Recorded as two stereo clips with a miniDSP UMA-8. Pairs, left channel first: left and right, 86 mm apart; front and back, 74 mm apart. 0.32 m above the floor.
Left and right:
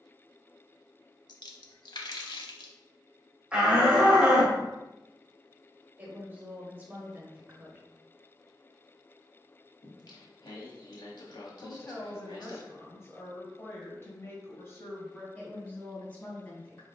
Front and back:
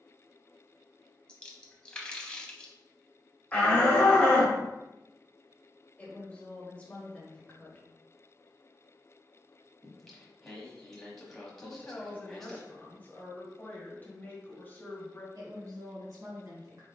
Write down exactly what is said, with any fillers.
It would absorb and swallow them if it could. Hej, gillar inte att prata så jag ska Hotels and mesta. restaurants are required to make or serve breakfast. It would absorb and swallow them if it could.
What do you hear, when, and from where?
1.3 s a splash: 75° left, 0.7 m
3.5 s a shout: 30° right, 1.6 m
6.0 s a woman speaking: 50° right, 1.5 m
9.8 s singing: 85° left, 1.1 m
11.6 s a woman speaking: 50° left, 1.6 m
15.3 s a woman speaking: 155° left, 2.5 m